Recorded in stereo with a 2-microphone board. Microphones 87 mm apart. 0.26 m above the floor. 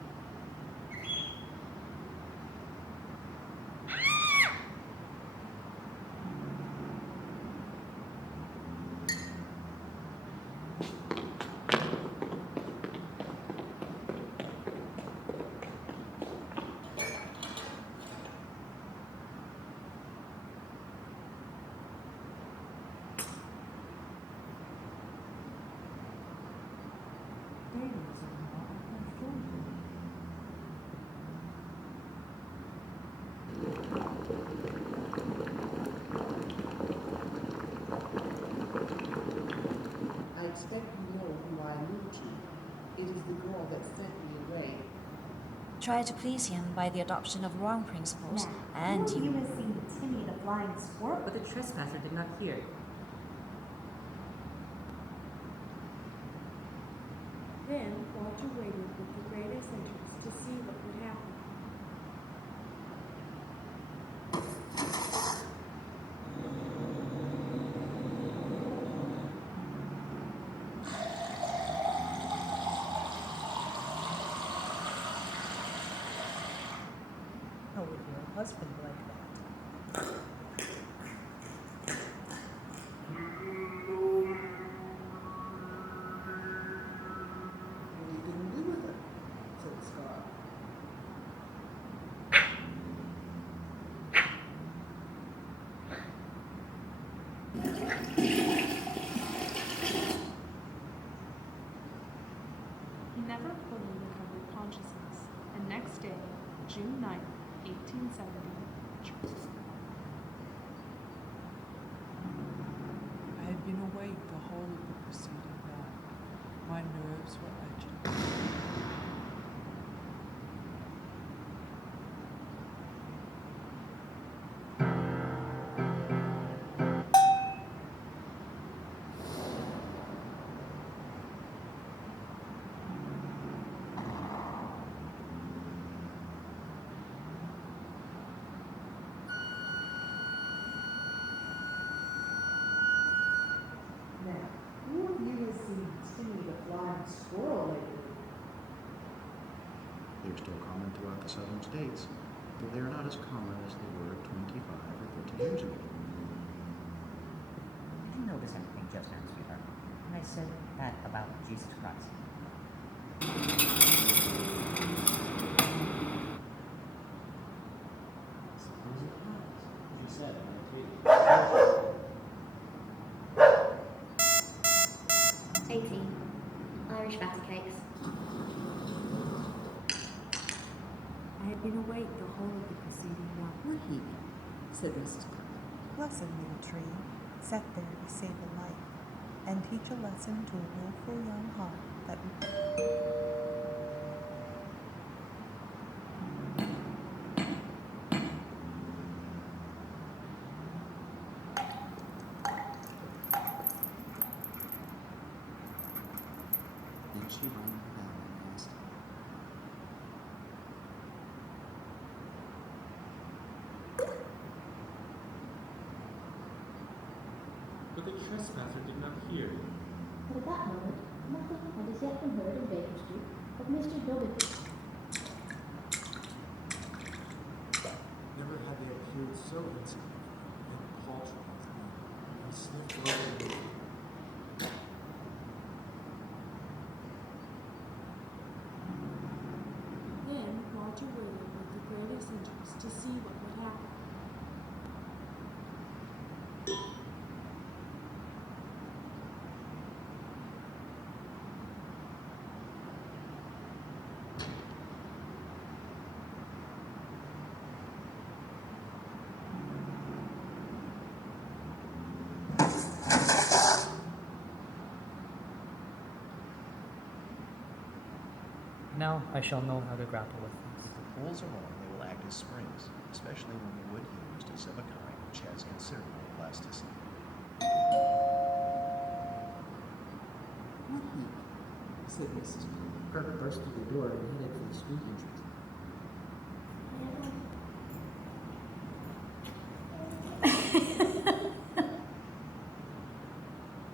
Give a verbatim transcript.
It is the girl that sent me away. Try to please him by the adoption of wrong principles, now, and you... you have seen Timmy the flying squirrel. But the trespasser did not hear. Then Walter waited with the greatest interest to see what would happen. How would your husband like that? He never fully recovered consciousness, and next day, June ninth, eighteen seventy. I had been awake the whole of the preceding night. My nerves were agitated. Squirrel lately. They're still common throughout the southern states, though they are not as common as they were twenty-five or thirty years ago. Did you notice anything just now, sweetheart, when I said that about Jesus Christ? Suppose it has, as you said on the table. eighteen. Irish batter cakes. I had been awake the whole of the preceding night. Would he? Said Missus Clark. Blessed little tree, set there to save a life, and teach a lesson to a willful young heart that she rang the bell and asked him. But the trespasser did not hear. But at that moment, nothing had as yet been heard in Baker Street of Mister Dougherty. Never had they appeared so insignificant and paltry as now, and sniffed over the room. Walter waited with the greatest interest to see what would happen. Now I shall know how to grapple with this. If the poles are long, they will act as springs, especially when the wood used is of a kind which has considerable elasticity. What heat? Said Missus Clark. Carter burst through the door and headed for the street entrance.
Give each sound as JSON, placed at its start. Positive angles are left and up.
{"t": 0.9, "sound": "a bird", "side_deg": -25, "distance_m": 9.0}
{"t": 3.9, "sound": "a scream", "side_deg": -25, "distance_m": 1.4}
{"t": 9.1, "sound": "a clink", "side_deg": 55, "distance_m": 2.5}
{"t": 10.8, "sound": "running footsteps", "side_deg": 5, "distance_m": 4.5}
{"t": 16.8, "sound": "dishes clattering", "side_deg": -80, "distance_m": 5.5}
{"t": 23.2, "sound": "breaking glass", "side_deg": 20, "distance_m": 3.5}
{"t": 27.7, "sound": "a woman speaking", "side_deg": 30, "distance_m": 1.7}
{"t": 33.5, "sound": "boiling", "side_deg": 0, "distance_m": 1.8}
{"t": 40.3, "sound": "a woman speaking", "side_deg": 65, "distance_m": 5.0}
{"t": 45.8, "sound": "a woman speaking", "side_deg": 0, "distance_m": 1.0}
{"t": 48.3, "sound": "a woman speaking", "side_deg": -25, "distance_m": 2.0}
{"t": 51.3, "sound": "a man speaking", "side_deg": -35, "distance_m": 3.0}
{"t": 57.7, "sound": "a woman speaking", "side_deg": 20, "distance_m": 4.0}
{"t": 64.2, "sound": "crushing", "side_deg": 55, "distance_m": 1.9}
{"t": 66.2, "sound": "breathing", "side_deg": 10, "distance_m": 5.5}
{"t": 70.8, "sound": "a running tap", "side_deg": -65, "distance_m": 6.5}
{"t": 77.8, "sound": "a woman speaking", "side_deg": 25, "distance_m": 1.1}
{"t": 79.9, "sound": "chewing", "side_deg": -25, "distance_m": 8.5}
{"t": 83.0, "sound": "singing", "side_deg": -20, "distance_m": 9.5}
{"t": 88.0, "sound": "a woman speaking", "side_deg": -55, "distance_m": 5.0}
{"t": 92.3, "sound": "a whoosh", "side_deg": -15, "distance_m": 1.4}
{"t": 97.5, "sound": "a toilet flushing", "side_deg": 10, "distance_m": 4.0}
{"t": 99.2, "sound": "a snare drum", "side_deg": -60, "distance_m": 2.5}
{"t": 103.2, "sound": "a woman speaking", "side_deg": -10, "distance_m": 2.0}
{"t": 109.2, "sound": "writing", "side_deg": -10, "distance_m": 2.5}
{"t": 113.4, "sound": "a woman speaking", "side_deg": -5, "distance_m": 1.4}
{"t": 118.0, "sound": "an explosion", "side_deg": 45, "distance_m": 4.5}
{"t": 124.8, "sound": "a piano", "side_deg": -10, "distance_m": 0.6}
{"t": 127.1, "sound": "a bell", "side_deg": 55, "distance_m": 1.3}
{"t": 129.1, "sound": "a whoosh", "side_deg": 50, "distance_m": 4.0}
{"t": 134.0, "sound": "an explosion", "side_deg": 50, "distance_m": 1.7}
{"t": 139.3, "sound": "a flute", "side_deg": -60, "distance_m": 6.5}
{"t": 144.2, "sound": "a woman speaking", "side_deg": -70, "distance_m": 5.0}
{"t": 150.2, "sound": "a man speaking", "side_deg": -5, "distance_m": 3.0}
{"t": 155.4, "sound": "a cowbell", "side_deg": -60, "distance_m": 10.0}
{"t": 158.0, "sound": "a man speaking", "side_deg": 30, "distance_m": 1.4}
{"t": 163.2, "sound": "a dropped coin", "side_deg": 20, "distance_m": 0.5}
{"t": 168.6, "sound": "a man speaking", "side_deg": 45, "distance_m": 2.5}
{"t": 171.1, "sound": "a dog barking", "side_deg": -10, "distance_m": 6.0}
{"t": 174.2, "sound": "an alarm clock", "side_deg": -20, "distance_m": 0.8}
{"t": 175.7, "sound": "a woman speaking", "side_deg": 15, "distance_m": 5.0}
{"t": 177.9, "sound": "a sliding door", "side_deg": 65, "distance_m": 1.9}
{"t": 179.9, "sound": "crushing", "side_deg": -10, "distance_m": 4.5}
{"t": 181.4, "sound": "a woman speaking", "side_deg": 25, "distance_m": 2.5}
{"t": 183.6, "sound": "a woman speaking", "side_deg": 65, "distance_m": 3.0}
{"t": 186.0, "sound": "a woman speaking", "side_deg": -35, "distance_m": 1.0}
{"t": 192.4, "sound": "a doorbell", "side_deg": -40, "distance_m": 3.0}
{"t": 196.6, "sound": "hammering", "side_deg": -15, "distance_m": 7.0}
{"t": 201.6, "sound": "dripping", "side_deg": -40, "distance_m": 2.0}
{"t": 203.2, "sound": "a rattle", "side_deg": -35, "distance_m": 0.8}
{"t": 207.1, "sound": "a man speaking", "side_deg": -55, "distance_m": 2.0}
{"t": 214.0, "sound": "dripping", "side_deg": 55, "distance_m": 6.0}
{"t": 218.0, "sound": "a man speaking", "side_deg": -70, "distance_m": 4.0}
{"t": 220.3, "sound": "a woman speaking", "side_deg": -35, "distance_m": 6.0}
{"t": 224.4, "sound": "a splash", "side_deg": -5, "distance_m": 2.5}
{"t": 228.3, "sound": "a man speaking", "side_deg": 60, "distance_m": 3.0}
{"t": 232.9, "sound": "tape being pulled", "side_deg": -10, "distance_m": 6.5}
{"t": 234.6, "sound": "a clap", "side_deg": 65, "distance_m": 3.5}
{"t": 240.2, "sound": "a woman speaking", "side_deg": -60, "distance_m": 2.5}
{"t": 246.7, "sound": "a cowbell", "side_deg": 30, "distance_m": 3.5}
{"t": 254.4, "sound": "a gunshot", "side_deg": 60, "distance_m": 2.5}
{"t": 262.5, "sound": "crushing", "side_deg": 40, "distance_m": 1.5}
{"t": 268.9, "sound": "a man speaking", "side_deg": -25, "distance_m": 1.2}
{"t": 270.8, "sound": "a man speaking", "side_deg": 10, "distance_m": 1.7}
{"t": 277.6, "sound": "a doorbell", "side_deg": 55, "distance_m": 3.5}
{"t": 280.9, "sound": "a woman speaking", "side_deg": 60, "distance_m": 2.5}
{"t": 283.1, "sound": "a man speaking", "side_deg": 55, "distance_m": 4.0}
{"t": 286.7, "sound": "a child speaking", "side_deg": 25, "distance_m": 6.0}
{"t": 290.4, "sound": "a giggle", "side_deg": -25, "distance_m": 1.8}